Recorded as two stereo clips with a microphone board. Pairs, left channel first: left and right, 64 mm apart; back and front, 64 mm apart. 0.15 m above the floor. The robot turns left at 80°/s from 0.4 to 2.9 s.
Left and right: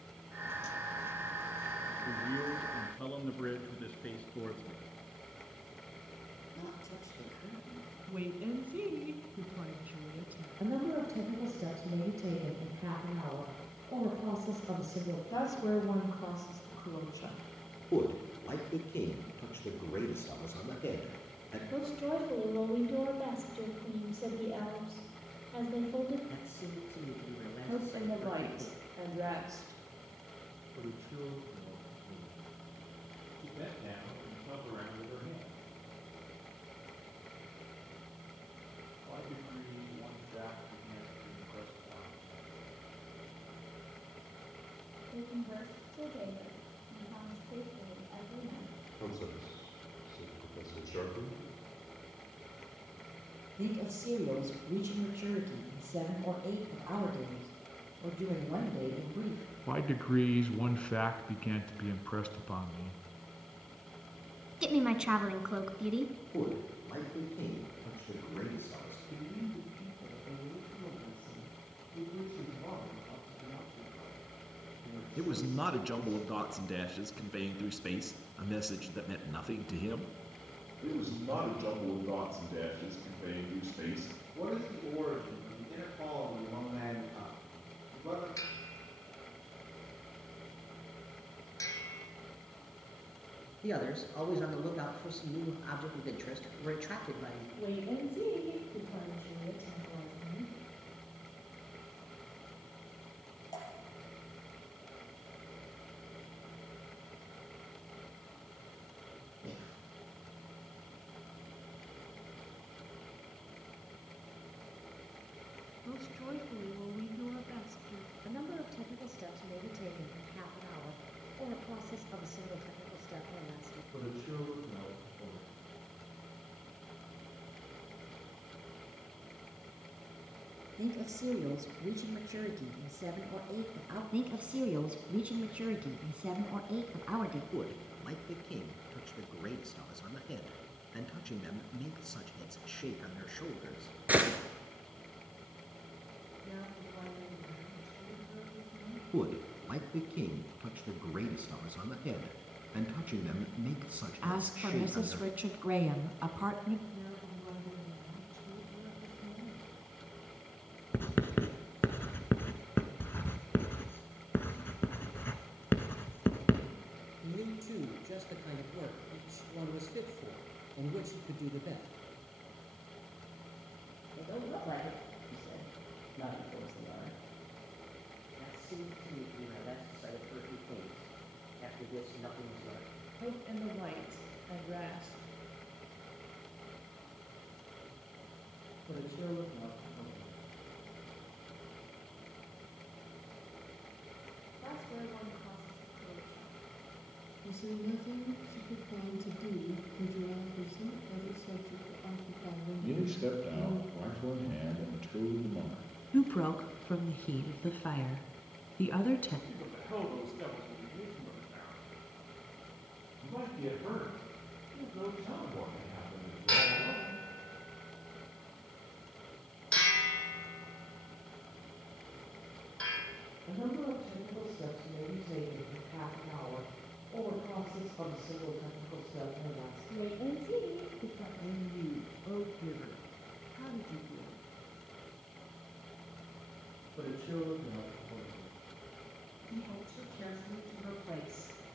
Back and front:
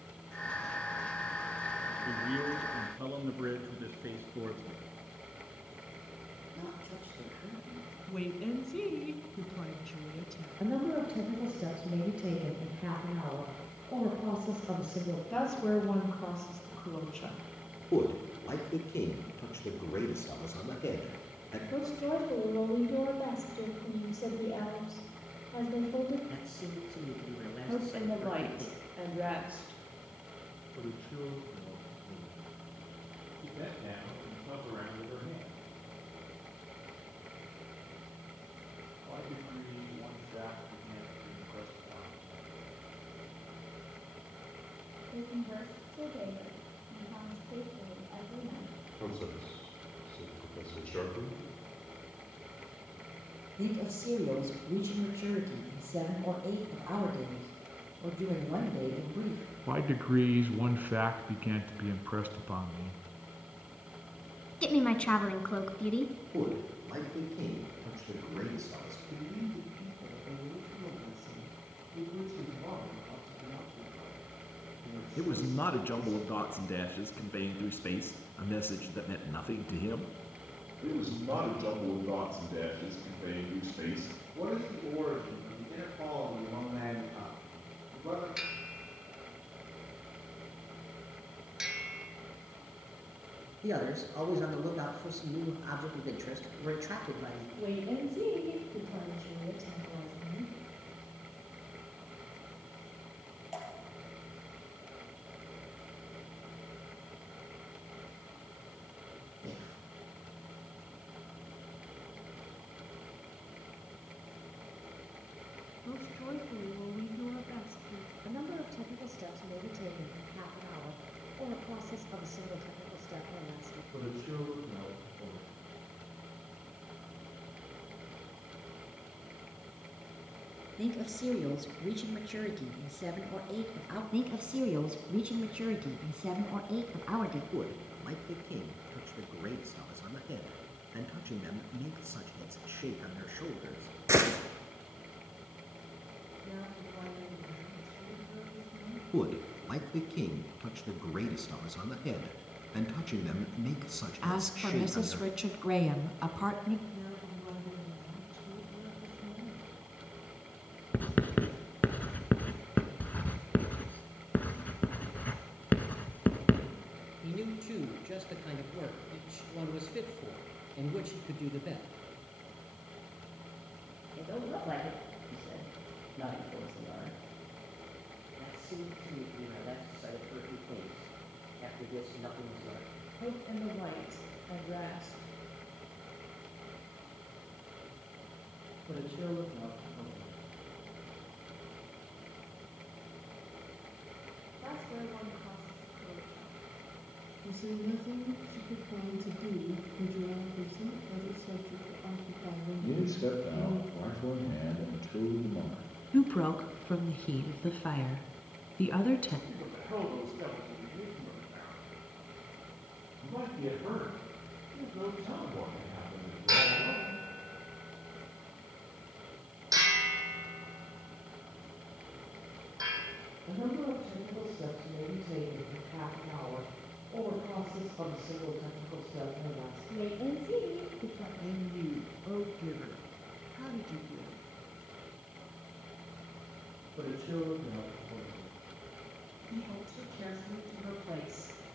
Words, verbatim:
The wheels and hull on the bridge of this spaceport. Not touch the curtain. Wait and see, replied Juliet. A number of technical steps may be taken in half an hour, or a process of a single. That's where one crosses the Kurocha. Would, like a king, touch the greatest of us on the head. And most joyfully will we do our best, dear queen, said the elves, as they folded hope in the light and rest. For the children of me. She bent down and felt around with her hand. By degrees, one shaft began to impress upon They conversed together and promised faithfully every night. Constance, said Professor sharply. Think of cereals reaching maturity in seven or eight of our days, or during one day in brief. By degrees, one fact began to be impressed upon me. Get me my traveling cloak, Beauty. Would, like the king, touch the greatest of us. To lead the people away from a lesson with which his mother ought to be occupied. It was not a jumble of dots and dashes conveying through space a message that meant nothing to him. It was not a jumble of dots and dashes conveying through space. What is the origin of the inequality among mankind? Brother. The others, always on the lookout for some new object of interest, were attracted by it. Wait and see, replied Juliet tantalizingly. Most joyfully will we do our best, dear. A number of technical steps may be taken in half an hour, or a process of a single technical step may last you. For the children of order. Think of cereals reaching maturity in seven or eight of our. Think of cereals reaching maturity in seven or eight of our day. Would, like the king, touch the greatest of us on the head, and touching them make such heads shake on their shoulders. Now to why young man told her of his money. Would, like the king, touch the greatest of us on the head, and touching them make such heads shake on their. Ask for Missus Richard Graham, apartment. Now to why young man told her of his money. He knew, too, just the kind of work each one was fit for, and which he could do the best. It don't look like it, he said, nodding towards the yard. That seems to me to be my last sight of earthly things. After this, nothing is left. Hope in the light and rest. For the children of Odin. That's where one crosses the Kurocha. Was there nothing she could find to do, or draw for some other subject to occupy her mind? Minnie stepped down, rifle in hand, and towed the monk. Who broke from the heat of the fire. The other ten. What the hell those devils will be making of it now? You might get hurt. There's no telling what may happen if you're all alone. A number of technical steps may be taken in half an hour, or a process of a single technical step may last. Wait and see. And you, oh giver, how did you give? For the children of Odin. He helps her carefully to her place.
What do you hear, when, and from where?
2.0 s a man speaking: 95° left, 1.6 m; by 4.8 s 30° left, 1.6 m
6.5 s a woman speaking: 60° left, 4 m
8.1 s a woman speaking: 110° right, 1.3 m
10.6 s a woman speaking: 70° right, 3 m
15.3 s a woman speaking: 100° left, 4.5 m
17.9 s a man speaking: 135° left, 3.5 m
21.7 s a woman speaking: straight behind, 3.5 m
26.3 s a man speaking: 105° left, 2 m
27.7 s a woman speaking: 65° right, 3.5 m
30.8 s a man speaking: 120° right, 2.5 m
33.4 s a man speaking: 30° right, 6 m
39.1 s a man speaking: 30° right, 9 m
45.1 s a woman speaking: 45° right, 5 m
49.0 s a man speaking: 110° left, 5 m
53.6 s a woman speaking: 35° right, 4.5 m
59.7 s a man speaking: 30° left, 1.2 m
64.6 s a woman speaking: 150° right, 1.0 m
66.3 s a man speaking: 30° left, 5.5 m
69.1 s a man speaking: 20° left, 7.5 m
75.2 s a man speaking: 175° right, 1.3 m
80.8 s a man speaking: 40° right, 6 m
84.3 s a man speaking: 15° right, 5.5 m
88.4 s a bell: 80° left, 1.9 m
93.6 s a man speaking: 15° left, 3 m
97.6 s a woman speaking: 35° left, 6 m
103.5 s dripping: 85° left, 4 m
109.4 s breathing: 30° right, 7.5 m
115.8 s a woman speaking: 175° left, 1.5 m
118.2 s a woman speaking: 10° right, 2.5 m
123.9 s a man speaking: 10° right, 7.5 m
130.8 s a woman speaking: 90° right, 2.0 m
134.1 s a woman speaking: 50° right, 1.2 m
137.5 s a man speaking: 10° left, 1.5 m
144.1 s a gunshot: 30° right, 1.2 m
146.4 s a woman speaking: 10° right, 9.5 m
149.1 s a man speaking: 95° right, 1.3 m
154.2 s a woman speaking: 70° right, 1.2 m
156.9 s a woman speaking: 45° right, 4.5 m
160.9 s writing: 130° left, 0.9 m
167.2 s a man speaking: 75° right, 2.5 m
174.2 s a man speaking: 75° left, 3.5 m
178.4 s a man speaking: straight ahead, 8.5 m
183.2 s a woman speaking: 165° right, 3.5 m
188.9 s a man speaking: 70° left, 4.5 m
194.6 s a woman speaking: 50° left, 5 m
197.4 s a woman speaking: 50° left, 3 m
202.8 s a man speaking: 175° right, 3.5 m
206.1 s a woman speaking: 130° left, 1.4 m
209.5 s a man speaking: 5° right, 4.5 m
213.2 s a man speaking: 20° right, 6 m
216.5 s a bell: 15° left, 5 m
223.5 s a woman speaking: straight ahead, 5.5 m
229.9 s a woman speaking: 120° left, 4 m
231.4 s a woman speaking: 80° left, 1.3 m
237.0 s a man speaking: 15° left, 7.5 m
239.5 s a woman speaking: 10° left, 9.5 m